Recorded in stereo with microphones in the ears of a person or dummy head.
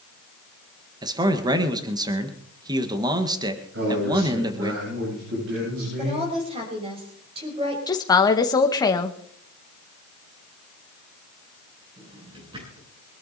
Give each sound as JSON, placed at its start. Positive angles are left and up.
{"t": 1.0, "sound": "a man speaking", "side_deg": -30, "distance_m": 1.6}
{"t": 3.7, "sound": "a man speaking", "side_deg": -85, "distance_m": 9.0}
{"t": 6.0, "sound": "a woman speaking", "side_deg": -40, "distance_m": 6.5}
{"t": 7.9, "sound": "a woman speaking", "side_deg": 25, "distance_m": 1.6}
{"t": 12.0, "sound": "a drawer", "side_deg": -25, "distance_m": 7.0}